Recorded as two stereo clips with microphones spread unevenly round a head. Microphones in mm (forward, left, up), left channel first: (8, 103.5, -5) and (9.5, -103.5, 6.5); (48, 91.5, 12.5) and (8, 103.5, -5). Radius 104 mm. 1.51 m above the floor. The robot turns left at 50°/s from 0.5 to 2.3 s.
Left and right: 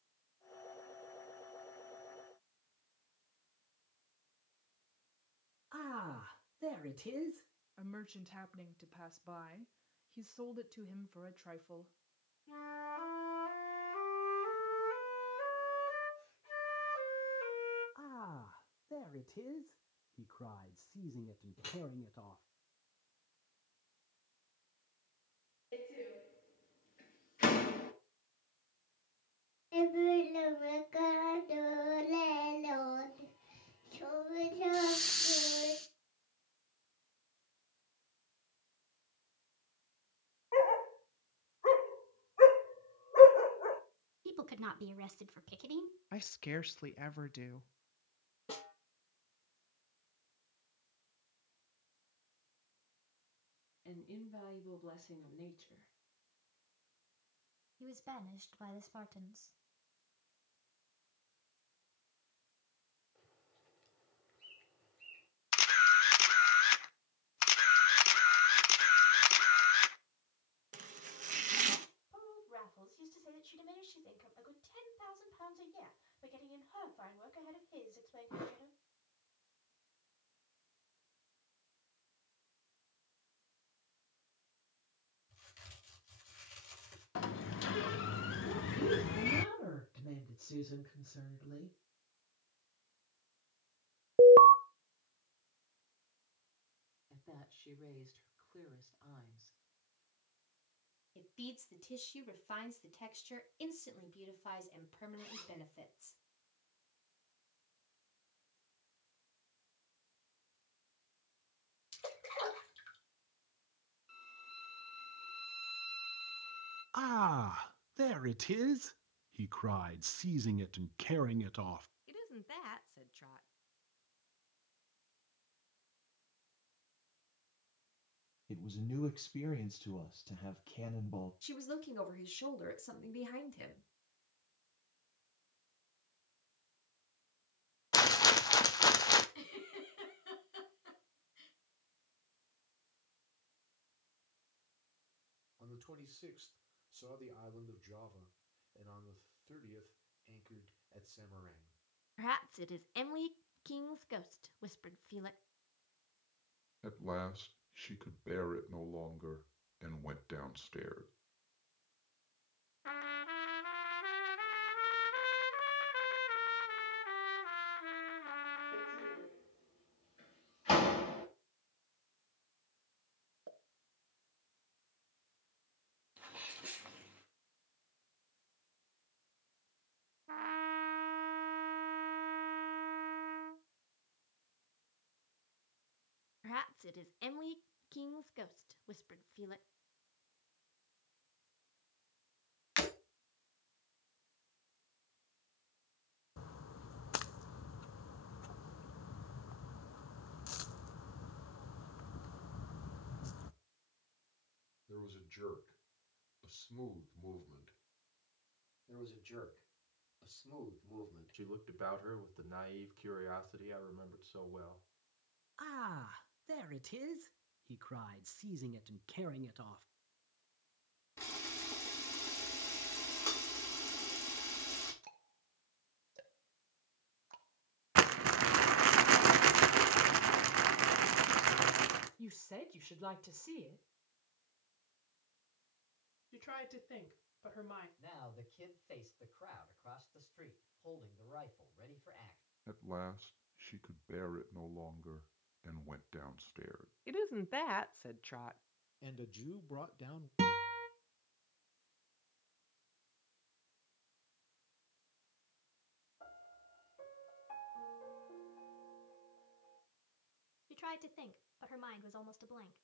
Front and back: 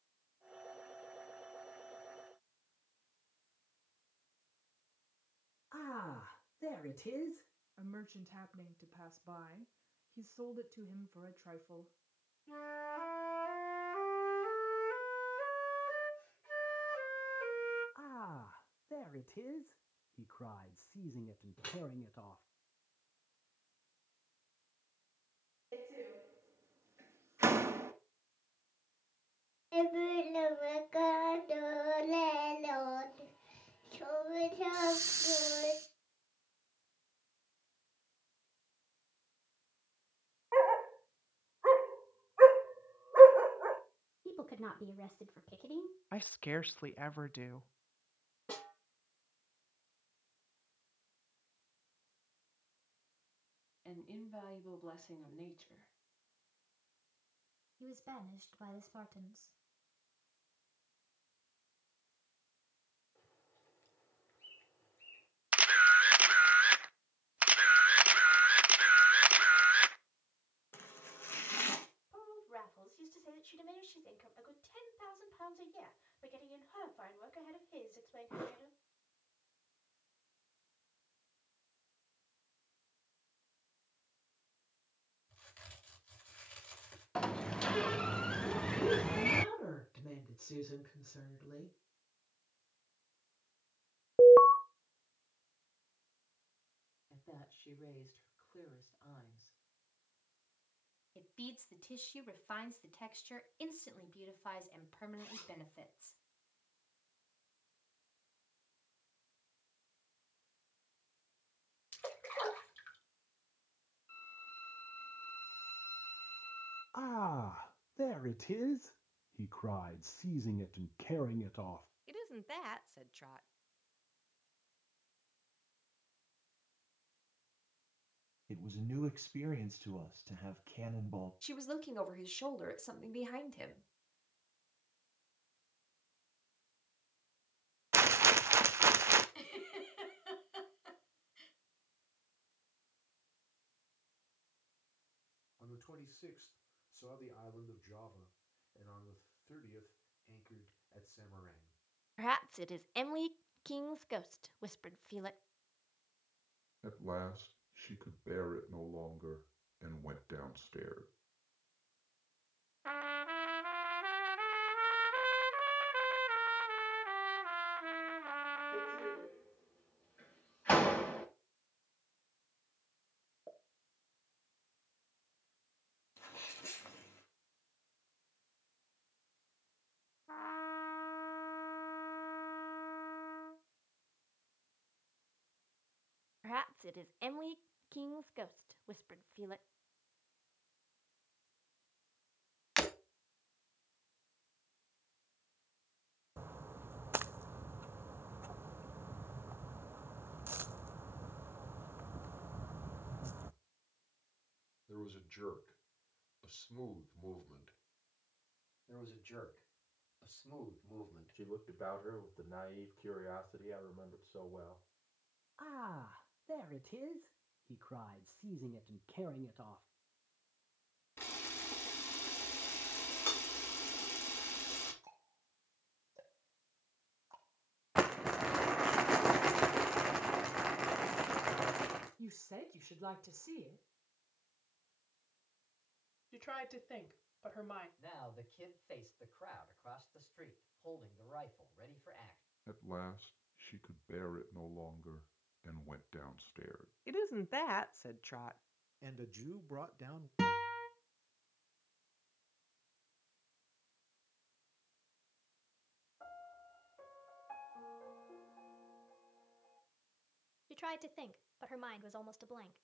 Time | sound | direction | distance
5.7 | a man speaking | 5° right | 2.5 m
7.8 | a woman speaking | 175° right | 1.5 m
12.5 | a flute | 30° left | 8.5 m
17.9 | a man speaking | 15° left | 0.7 m
21.6 | dripping | 30° left | 5.5 m
25.7 | a door slam | 140° left | 1.7 m
29.7 | singing | 40° left | 3.5 m
34.7 | a hiss | straight behind | 1.5 m
40.5 | a dog barking | 110° left | 1.4 m
44.2 | a woman speaking | 90° right | 1.4 m
46.1 | a woman speaking | 45° left | 0.6 m
48.5 | a snare drum | 25° left | 8.5 m
53.9 | a woman speaking | 50° left | 4 m
57.8 | a woman speaking | 170° right | 2.0 m
63.1 | a bird | 5° left | 4 m
65.5 | a camera shutter | 95° left | 0.5 m
70.7 | chopping | 35° right | 1.2 m
72.1 | a woman speaking | 20° left | 7.5 m
78.3 | a thud | 20° left | 8 m
85.3 | a crack | 35° left | 7 m
87.2 | a sliding door | 65° left | 0.6 m
88.5 | a woman speaking | 50° left | 6 m
94.2 | an alarm | 45° right | 0.5 m
97.1 | a woman speaking | 5° left | 3.5 m
101.2 | a woman speaking | 30° left | 3 m
105.2 | a zipper | 5° left | 4 m
111.9 | a splash | 25° left | 5.5 m
114.1 | a violin | straight ahead | 2.5 m
116.9 | a man speaking | 75° right | 0.6 m
122.1 | a woman speaking | 70° left | 1.0 m
128.5 | a man speaking | 160° left | 1.2 m
131.4 | a woman speaking | 55° left | 3 m
137.9 | a rattle | 165° left | 0.7 m
139.3 | a giggle | 50° left | 5.5 m
145.6 | a man speaking | 20° right | 2.5 m
152.2 | a woman speaking | 60° left | 1.0 m
156.8 | a man speaking | straight behind | 2.0 m
162.8 | a trumpet | 95° left | 0.7 m
168.7 | a door slam | 25° left | 6.5 m
173.5 | a pop | 125° right | 1.1 m
176.2 | a sneeze | 5° right | 3 m
180.3 | a trumpet | 40° right | 0.6 m
186.4 | a woman speaking | 125° left | 0.9 m
192.8 | breaking glass | 55° left | 3.5 m
196.4 | a splash | 115° left | 0.5 m
204.9 | a man speaking | 45° left | 5 m
208.9 | a man speaking | 25° left | 6.5 m
211.3 | a man speaking | 75° right | 2 m
215.6 | a man speaking | 115° right | 0.8 m
221.2 | a camera shutter | 10° left | 3.5 m
225.0 | ticking | 140° right | 1.0 m
227.9 | crumpling | 115° right | 0.7 m
232.2 | a woman speaking | straight behind | 1.9 m
236.3 | a woman speaking | 55° left | 4.5 m
238.0 | a man speaking | 30° left | 7.5 m
242.7 | a man speaking | 10° right | 1.0 m
247.1 | a woman speaking | 5° left | 0.6 m
249.0 | a man speaking | 160° left | 0.8 m
250.4 | a guitar | 75° right | 0.9 m
256.2 | a piano | 30° left | 5 m
260.7 | a woman speaking | 80° left | 1.5 m